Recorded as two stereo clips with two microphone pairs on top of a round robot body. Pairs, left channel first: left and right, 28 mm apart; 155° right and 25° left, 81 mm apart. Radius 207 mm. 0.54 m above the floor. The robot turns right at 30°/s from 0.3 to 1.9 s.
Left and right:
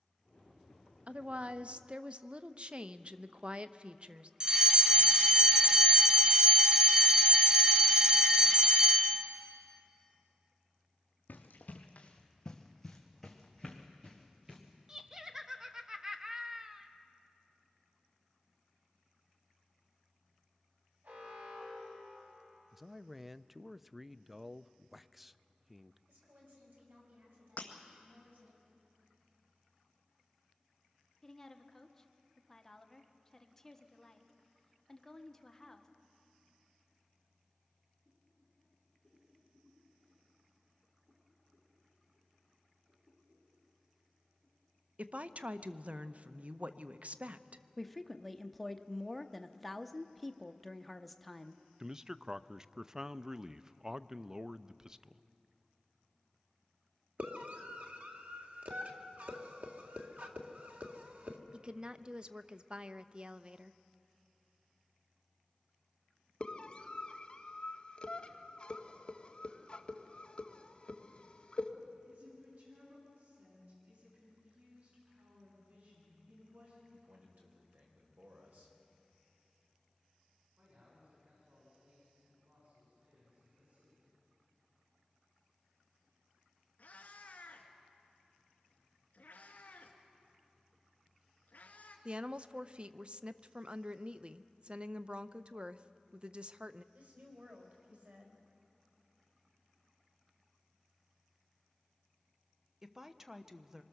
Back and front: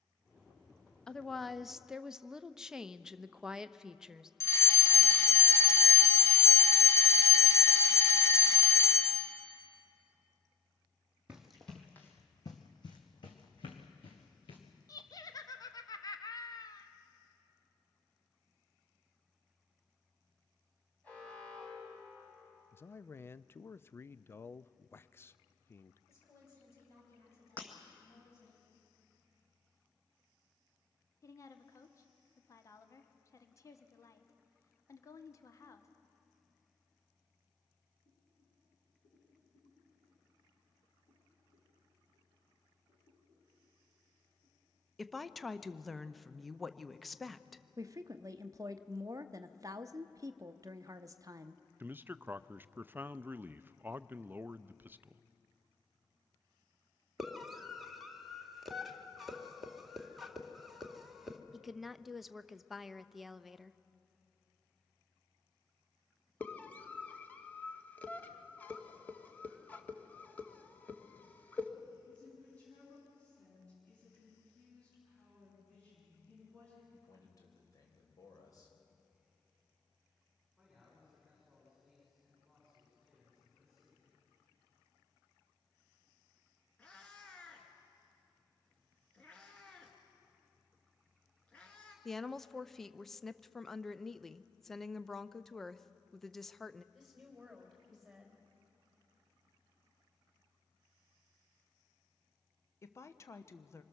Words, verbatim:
Otherwise, there was little change in the quiet features. As I ran two or three dull whacks, themed. It's a coincidence we found the accident. Noted. Getting out of a coach, replied Oliver, shedding tears of delight, and going into a house. If I try to learn from you what you expect. We frequently employed more than a thousand people during harvest time. To Mister Crocker's profound relief, Ogden lowered the pistol. He could not do his work as buyer at the elevator. His imperturbable assent is a confused power of vision in what... He pointed to the thing before us. By now, Mister Caswell's face had lost its appearance of conceit. The animal's four feet were snipped from under it neatly, sending the bronco to earth with a disheartening... This new world, he said. If I try to learn...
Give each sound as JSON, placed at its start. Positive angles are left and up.
{"t": 1.1, "sound": "a woman speaking", "azimuth_deg": -80, "distance_m": 0.9}
{"t": 4.4, "sound": "a fire alarm", "azimuth_deg": -140, "distance_m": 1.7}
{"t": 11.3, "sound": "running footsteps", "azimuth_deg": 105, "distance_m": 1.3}
{"t": 14.9, "sound": "laughter", "azimuth_deg": -160, "distance_m": 1.6}
{"t": 21.0, "sound": "an alarm", "azimuth_deg": -80, "distance_m": 6.0}
{"t": 22.7, "sound": "a man speaking", "azimuth_deg": 180, "distance_m": 0.7}
{"t": 26.1, "sound": "a woman speaking", "azimuth_deg": -95, "distance_m": 5.0}
{"t": 27.6, "sound": "breaking glass", "azimuth_deg": 130, "distance_m": 1.8}
{"t": 31.2, "sound": "a woman speaking", "azimuth_deg": 160, "distance_m": 1.7}
{"t": 38.0, "sound": "boiling", "azimuth_deg": -145, "distance_m": 9.0}
{"t": 45.0, "sound": "a woman speaking", "azimuth_deg": -65, "distance_m": 0.9}
{"t": 47.8, "sound": "a woman speaking", "azimuth_deg": 10, "distance_m": 1.0}
{"t": 51.8, "sound": "a man speaking", "azimuth_deg": -20, "distance_m": 0.7}
{"t": 57.2, "sound": "a scream", "azimuth_deg": -60, "distance_m": 2.0}
{"t": 61.5, "sound": "a woman speaking", "azimuth_deg": -60, "distance_m": 0.8}
{"t": 66.4, "sound": "a scream", "azimuth_deg": 140, "distance_m": 2.0}
{"t": 72.1, "sound": "a woman speaking", "azimuth_deg": -80, "distance_m": 7.0}
{"t": 76.9, "sound": "a man speaking", "azimuth_deg": -110, "distance_m": 4.5}
{"t": 80.6, "sound": "a man speaking", "azimuth_deg": -70, "distance_m": 8.0}
{"t": 86.8, "sound": "a cat meowing", "azimuth_deg": 130, "distance_m": 1.9}
{"t": 92.0, "sound": "a woman speaking", "azimuth_deg": -70, "distance_m": 0.8}
{"t": 96.9, "sound": "a woman speaking", "azimuth_deg": -60, "distance_m": 4.5}
{"t": 102.8, "sound": "a woman speaking", "azimuth_deg": -165, "distance_m": 1.2}